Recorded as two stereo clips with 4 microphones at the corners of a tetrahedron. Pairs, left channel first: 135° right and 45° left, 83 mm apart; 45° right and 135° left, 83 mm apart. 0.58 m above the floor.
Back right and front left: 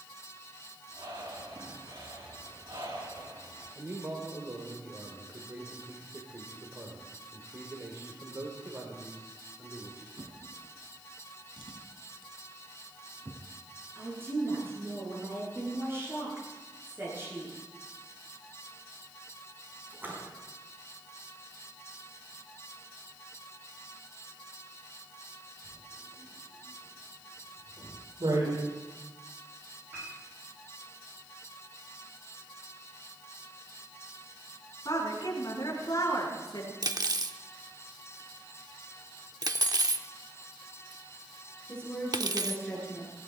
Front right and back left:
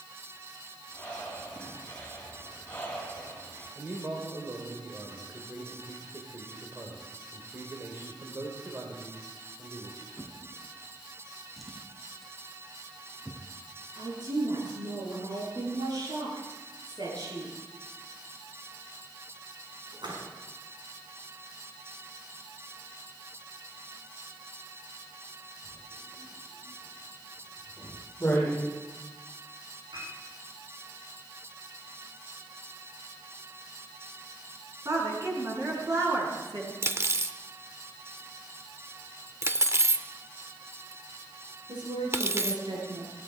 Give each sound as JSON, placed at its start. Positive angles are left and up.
{"t": 0.9, "sound": "breathing", "azimuth_deg": 30, "distance_m": 6.0}
{"t": 3.8, "sound": "a man speaking", "azimuth_deg": 90, "distance_m": 2.5}
{"t": 10.2, "sound": "a drawer", "azimuth_deg": 45, "distance_m": 3.0}
{"t": 13.9, "sound": "a woman speaking", "azimuth_deg": 105, "distance_m": 8.5}
{"t": 19.9, "sound": "a splash", "azimuth_deg": 110, "distance_m": 5.0}
{"t": 25.6, "sound": "writing", "azimuth_deg": 25, "distance_m": 8.5}
{"t": 29.9, "sound": "a piano", "azimuth_deg": 110, "distance_m": 8.5}
{"t": 34.9, "sound": "a woman speaking", "azimuth_deg": 180, "distance_m": 5.5}
{"t": 36.8, "sound": "cutlery clinking", "azimuth_deg": 80, "distance_m": 0.7}
{"t": 41.7, "sound": "a woman speaking", "azimuth_deg": 150, "distance_m": 9.5}